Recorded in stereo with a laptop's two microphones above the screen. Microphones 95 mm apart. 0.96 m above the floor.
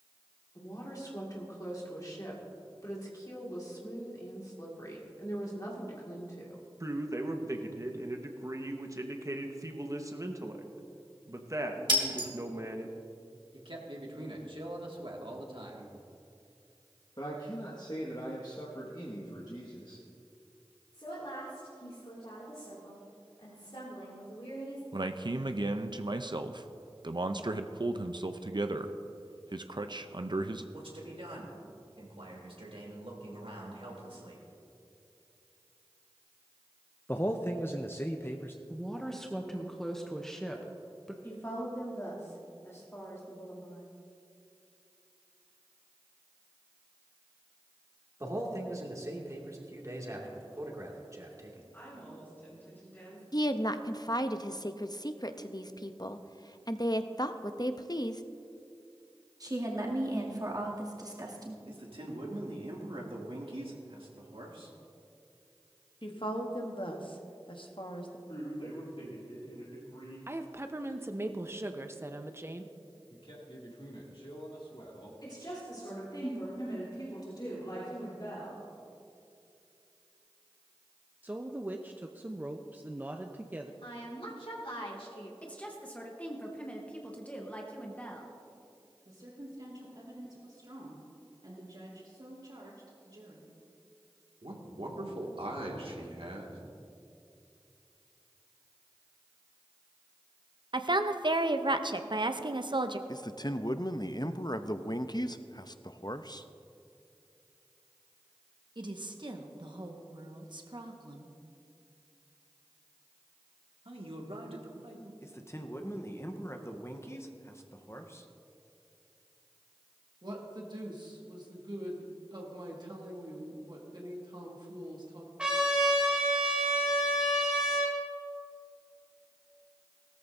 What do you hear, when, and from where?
0.6 s a woman speaking: 35° left (ahead or behind), 2.0 m
6.8 s a man speaking: 35° right (ahead or behind), 1.1 m
11.9 s breaking glass: 55° right (ahead or behind), 2 m
13.5 s a man speaking: 60° right (ahead or behind), 2.0 m
17.2 s a man speaking: 50° left (ahead or behind), 1.5 m
20.9 s a woman speaking: 70° left (ahead or behind), 2.5 m
24.9 s a man speaking: 50° right (ahead or behind), 0.5 m
30.7 s a man speaking: 85° right, 3 m
37.1 s a man speaking: 25° left (ahead or behind), 0.6 m
38.7 s a woman speaking: 5° left (ahead or behind), 0.7 m
41.2 s a woman speaking: 30° left (ahead or behind), 2.5 m
48.2 s a man speaking: 35° right (ahead or behind), 2 m
51.7 s a woman speaking: 20° left (ahead or behind), 5 m
53.3 s a woman speaking: 45° left (ahead or behind), 0.7 m
59.4 s a woman speaking: 40° right (ahead or behind), 2.5 m
61.7 s a man speaking: 70° right (ahead or behind), 2.5 m
66.0 s a woman speaking: 60° left (ahead or behind), 1.1 m
68.3 s a man speaking: 75° left (ahead or behind), 5.5 m
70.3 s a woman speaking: 25° right (ahead or behind), 0.8 m
73.1 s a man speaking: 70° left (ahead or behind), 3 m
75.2 s a woman speaking: 45° left (ahead or behind), 3 m
81.2 s a woman speaking: 20° right (ahead or behind), 0.6 m
83.8 s a woman speaking: 75° left (ahead or behind), 2 m
85.4 s a woman speaking: 15° left (ahead or behind), 1.0 m
89.0 s a woman speaking: 60° right (ahead or behind), 4 m
94.4 s a man speaking: 70° right (ahead or behind), 2 m
100.7 s a woman speaking: 55° right (ahead or behind), 0.6 m
103.1 s a man speaking: 45° left (ahead or behind), 0.6 m
108.8 s a woman speaking: 55° right (ahead or behind), 1.3 m
113.8 s a man speaking: 75° right (ahead or behind), 1.9 m
115.2 s a man speaking: 30° left (ahead or behind), 0.8 m
120.2 s a woman speaking: 50° right (ahead or behind), 1.7 m
125.4 s a trumpet: 10° right (ahead or behind), 2 m